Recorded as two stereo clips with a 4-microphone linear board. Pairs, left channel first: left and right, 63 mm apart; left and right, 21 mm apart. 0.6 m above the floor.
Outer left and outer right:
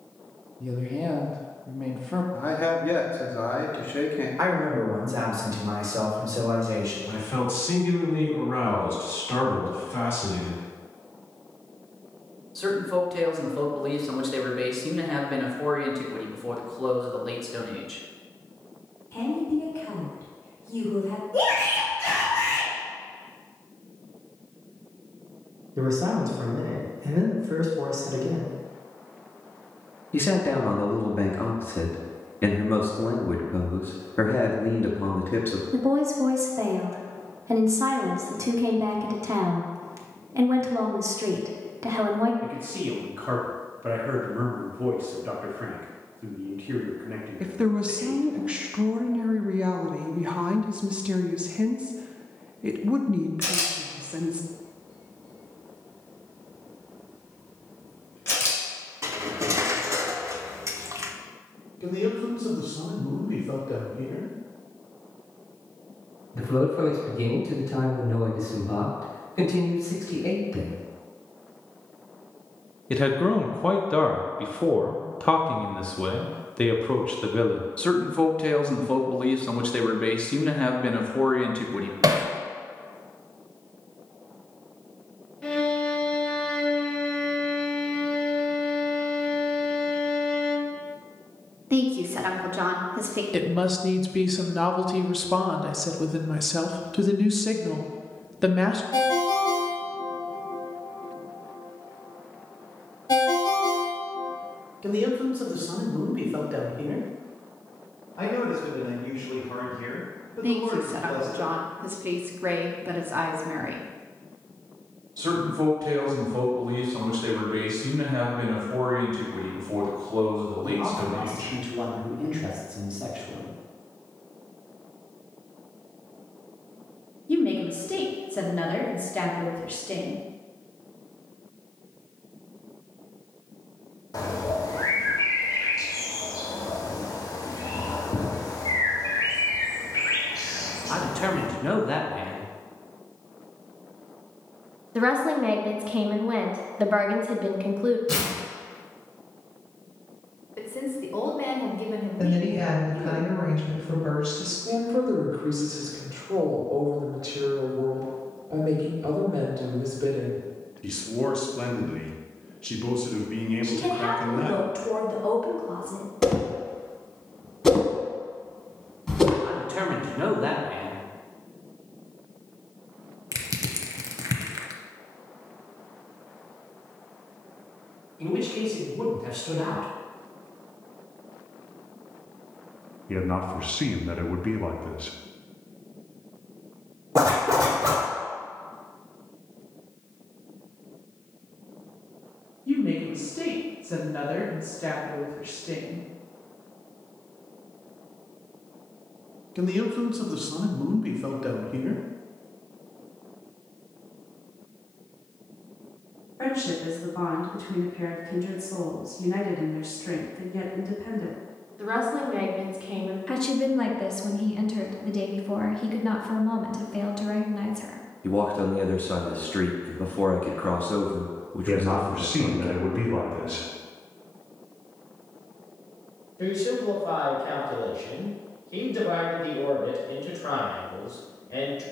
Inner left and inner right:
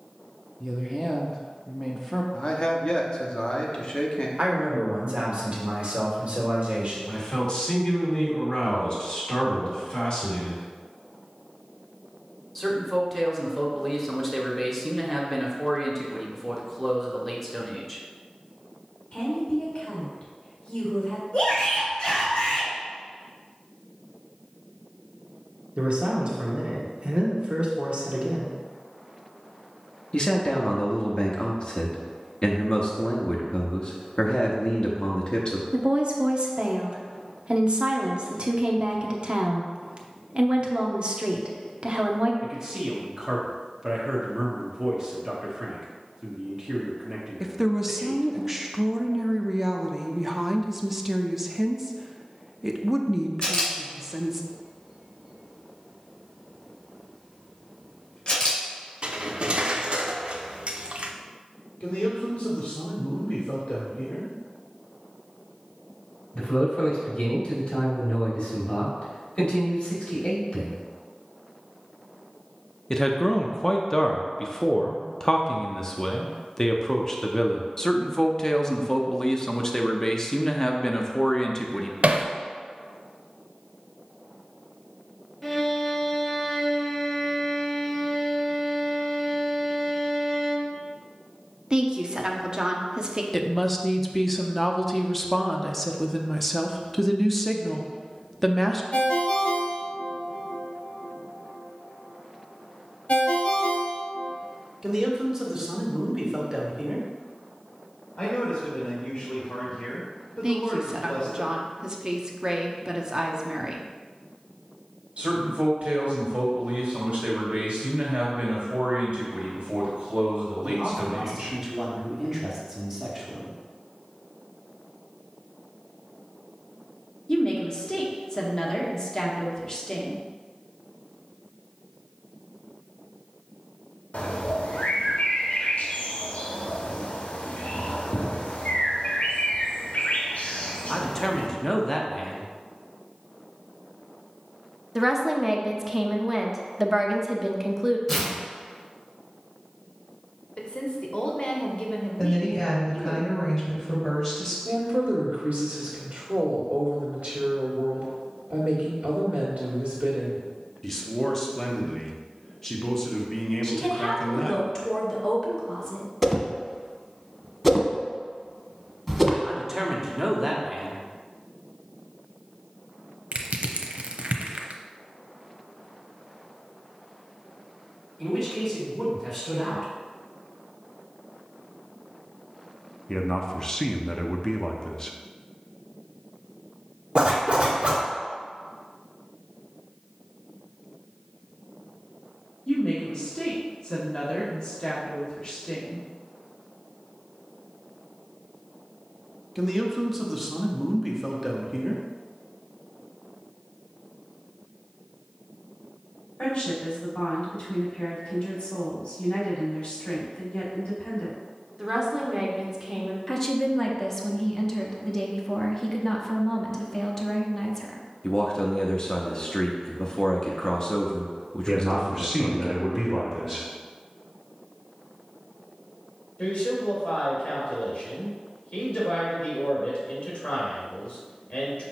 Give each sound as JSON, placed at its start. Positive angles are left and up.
{"t": 0.6, "sound": "a woman speaking", "side_deg": 5, "distance_m": 0.7}
{"t": 2.3, "sound": "a man speaking", "side_deg": 35, "distance_m": 0.9}
{"t": 4.4, "sound": "a man speaking", "side_deg": -60, "distance_m": 1.8}
{"t": 7.1, "sound": "a man speaking", "side_deg": 35, "distance_m": 2.0}
{"t": 12.6, "sound": "a man speaking", "side_deg": 0, "distance_m": 1.1}
{"t": 19.1, "sound": "a woman speaking", "side_deg": 45, "distance_m": 2.0}
{"t": 21.3, "sound": "a shout", "side_deg": 30, "distance_m": 2.5}
{"t": 25.8, "sound": "a man speaking", "side_deg": -55, "distance_m": 1.3}
{"t": 30.1, "sound": "a man speaking", "side_deg": 35, "distance_m": 0.8}
{"t": 35.7, "sound": "a woman speaking", "side_deg": -50, "distance_m": 0.8}
{"t": 42.4, "sound": "a man speaking", "side_deg": -30, "distance_m": 1.0}
{"t": 47.4, "sound": "a woman speaking", "side_deg": -15, "distance_m": 0.6}
{"t": 53.4, "sound": "a camera shutter", "side_deg": 40, "distance_m": 2.5}
{"t": 59.0, "sound": "cutlery clinking", "side_deg": -50, "distance_m": 0.6}
{"t": 61.8, "sound": "a man speaking", "side_deg": 65, "distance_m": 1.3}
{"t": 66.3, "sound": "a man speaking", "side_deg": 50, "distance_m": 2.5}
{"t": 72.9, "sound": "a man speaking", "side_deg": 15, "distance_m": 0.5}
{"t": 77.8, "sound": "a man speaking", "side_deg": 20, "distance_m": 0.6}
{"t": 82.0, "sound": "hammering", "side_deg": -70, "distance_m": 0.5}
{"t": 85.4, "sound": "a violin", "side_deg": 15, "distance_m": 0.6}
{"t": 91.7, "sound": "a woman speaking", "side_deg": -35, "distance_m": 0.7}
{"t": 93.3, "sound": "a woman speaking", "side_deg": 5, "distance_m": 0.6}
{"t": 98.9, "sound": "a ringtone", "side_deg": 80, "distance_m": 1.1}
{"t": 104.8, "sound": "a man speaking", "side_deg": -25, "distance_m": 1.5}
{"t": 108.2, "sound": "a man speaking", "side_deg": 55, "distance_m": 2.0}
{"t": 110.4, "sound": "a woman speaking", "side_deg": -35, "distance_m": 0.8}
{"t": 115.2, "sound": "a man speaking", "side_deg": -65, "distance_m": 2.0}
{"t": 120.6, "sound": "a man speaking", "side_deg": -15, "distance_m": 1.4}
{"t": 127.3, "sound": "a woman speaking", "side_deg": 25, "distance_m": 1.2}
{"t": 134.1, "sound": "a bird", "side_deg": 75, "distance_m": 1.0}
{"t": 140.9, "sound": "a man speaking", "side_deg": 15, "distance_m": 0.8}
{"t": 144.9, "sound": "a woman speaking", "side_deg": -15, "distance_m": 0.7}
{"t": 148.1, "sound": "tearing paper", "side_deg": 15, "distance_m": 2.0}
{"t": 150.6, "sound": "a woman speaking", "side_deg": 40, "distance_m": 1.0}
{"t": 152.2, "sound": "a woman speaking", "side_deg": 15, "distance_m": 2.5}
{"t": 154.7, "sound": "a woman speaking", "side_deg": -70, "distance_m": 1.8}
{"t": 160.8, "sound": "a man speaking", "side_deg": 10, "distance_m": 0.9}
{"t": 163.6, "sound": "a woman speaking", "side_deg": 20, "distance_m": 1.6}
{"t": 166.2, "sound": "a whoosh", "side_deg": 5, "distance_m": 1.0}
{"t": 169.4, "sound": "a man speaking", "side_deg": -20, "distance_m": 1.2}
{"t": 173.3, "sound": "crushing", "side_deg": -65, "distance_m": 0.7}
{"t": 178.2, "sound": "a man speaking", "side_deg": 10, "distance_m": 2.5}
{"t": 183.1, "sound": "a man speaking", "side_deg": 20, "distance_m": 0.6}
{"t": 187.2, "sound": "a zipper", "side_deg": -55, "distance_m": 1.6}
{"t": 192.7, "sound": "a woman speaking", "side_deg": 25, "distance_m": 1.5}
{"t": 199.6, "sound": "a man speaking", "side_deg": -5, "distance_m": 0.9}
{"t": 206.4, "sound": "a woman speaking", "side_deg": 50, "distance_m": 2.5}
{"t": 211.8, "sound": "a woman speaking", "side_deg": -15, "distance_m": 1.3}
{"t": 213.3, "sound": "a woman speaking", "side_deg": 10, "distance_m": 0.8}
{"t": 218.2, "sound": "a man speaking", "side_deg": 25, "distance_m": 0.7}
{"t": 221.7, "sound": "a man speaking", "side_deg": -5, "distance_m": 1.1}
{"t": 226.4, "sound": "a man speaking", "side_deg": 55, "distance_m": 2.5}